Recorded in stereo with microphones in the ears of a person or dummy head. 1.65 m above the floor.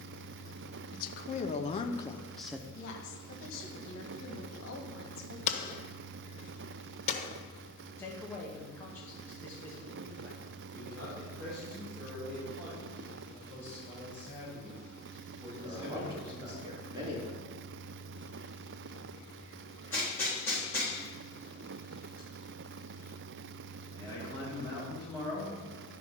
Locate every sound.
0.9 s a man speaking: 60° left (ahead or behind), 1.0 m; by 2.6 s centre (ahead or behind), 0.7 m
2.8 s a woman speaking: 80° left, 1.8 m
5.5 s hammering: 45° left (ahead or behind), 1.4 m
8.0 s a man speaking: 10° left (ahead or behind), 1.9 m
10.7 s a man speaking: 5° right (ahead or behind), 4 m
13.3 s a man speaking: 20° right (ahead or behind), 3.5 m
15.6 s a man speaking: 25° right (ahead or behind), 3 m
19.9 s a gunshot: 10° left (ahead or behind), 4 m
23.9 s a man speaking: 15° left (ahead or behind), 4 m